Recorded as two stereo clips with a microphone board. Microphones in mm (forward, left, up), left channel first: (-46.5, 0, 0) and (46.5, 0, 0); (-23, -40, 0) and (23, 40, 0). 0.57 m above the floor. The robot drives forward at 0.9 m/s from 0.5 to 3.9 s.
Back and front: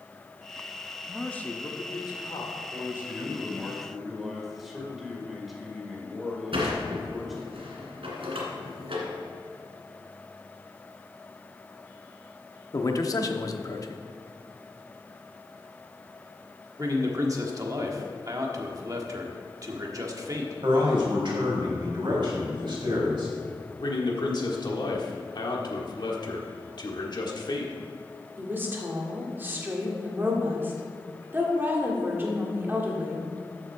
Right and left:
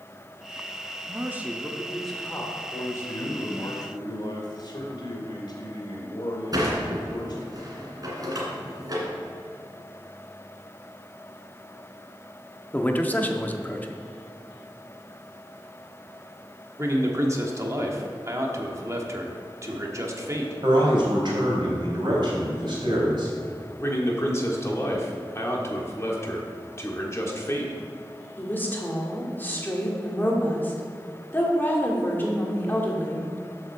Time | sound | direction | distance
1.1 | a man speaking | 90° left | 0.8 m
2.7 | a man speaking | 60° right | 2.5 m
6.5 | a sliding door | 15° left | 2 m
12.7 | a man speaking | straight behind | 0.8 m
16.8 | a man speaking | 20° left | 1.1 m
20.6 | a man speaking | 25° left | 3.5 m
23.8 | a man speaking | 170° right | 1.4 m
28.4 | a woman speaking | 60° right | 1.8 m